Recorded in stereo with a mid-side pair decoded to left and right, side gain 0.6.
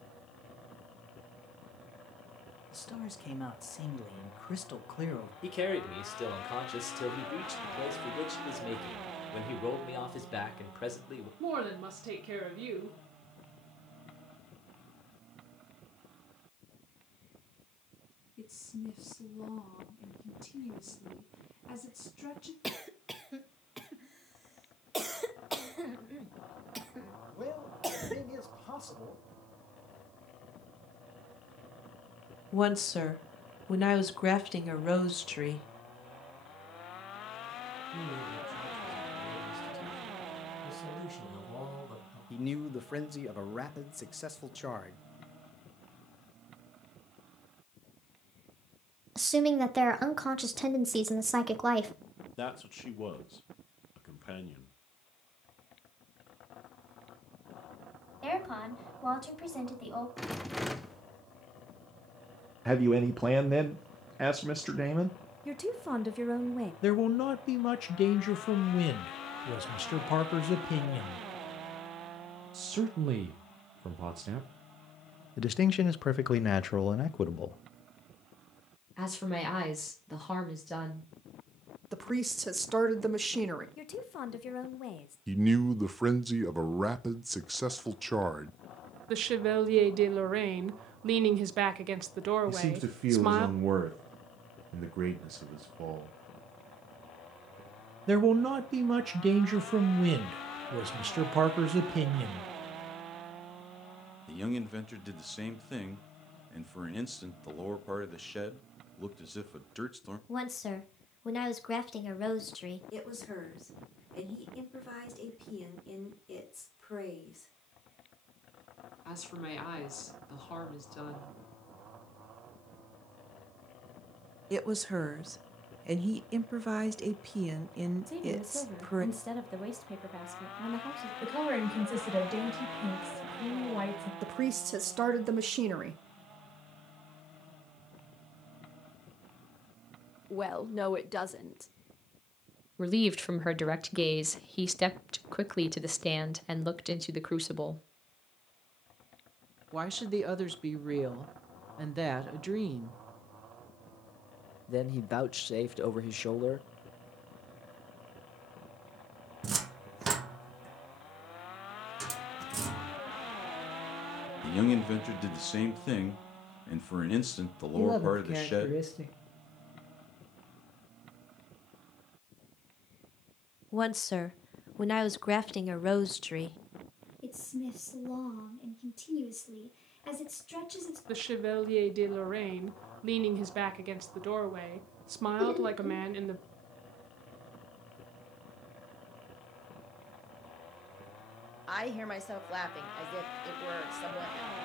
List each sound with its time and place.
2.7 s a man speaking: 15° left, 2.5 m; by 5.3 s 75° left, 1.1 m
5.4 s a man speaking: 40° left, 2.5 m
11.4 s a woman speaking: 70° right, 1.5 m
18.4 s a woman speaking: 40° left, 3 m
22.6 s a cough: 10° right, 1.3 m
27.3 s a man speaking: 40° left, 3 m
32.5 s a woman speaking: 40° left, 1.5 m
37.9 s a man speaking: 5° right, 5 m
42.3 s a man speaking: 15° left, 0.9 m
49.1 s a woman speaking: 25° right, 1.1 m
52.4 s a man speaking: 45° left, 1.3 m
58.2 s a woman speaking: straight ahead, 5.5 m
60.2 s a rattle: straight ahead, 0.7 m
62.6 s a man speaking: 10° right, 0.8 m
65.5 s a woman speaking: 5° right, 0.8 m
66.8 s a man speaking: 60° left, 0.6 m
72.5 s a man speaking: 50° right, 0.7 m
75.4 s a man speaking: 40° left, 0.7 m
79.0 s a woman speaking: straight ahead, 1.8 m
81.9 s a woman speaking: 20° right, 1.1 m
83.8 s a woman speaking: 55° left, 1.1 m
85.3 s a man speaking: 15° right, 0.6 m
89.1 s a woman speaking: 60° right, 0.7 m
92.5 s a man speaking: 65° right, 0.9 m
98.1 s a man speaking: 35° right, 1.0 m
104.3 s a man speaking: straight ahead, 1.0 m
110.3 s a woman speaking: 35° left, 1.5 m
112.9 s a woman speaking: 35° left, 3 m
119.0 s a woman speaking: 45° left, 2.5 m
124.5 s a woman speaking: 25° right, 0.7 m
128.1 s a woman speaking: 15° right, 1.6 m
131.2 s a woman speaking: 10° right, 5 m
134.2 s a woman speaking: 55° right, 0.7 m
140.3 s a woman speaking: 25° left, 0.7 m
142.8 s a woman speaking: straight ahead, 0.6 m
149.7 s a woman speaking: 30° right, 0.8 m
154.7 s a man speaking: 50° left, 0.5 m
159.4 s a cupboard door: 35° right, 0.9 m
164.4 s a man speaking: 50° left, 1.0 m
167.8 s a man speaking: 20° left, 1.0 m
173.7 s a woman speaking: 35° left, 0.6 m
177.2 s a woman speaking: 30° left, 5 m
181.1 s a woman speaking: 65° right, 1.0 m
185.4 s laughter: 5° left, 3.5 m
191.7 s a woman speaking: straight ahead, 1.2 m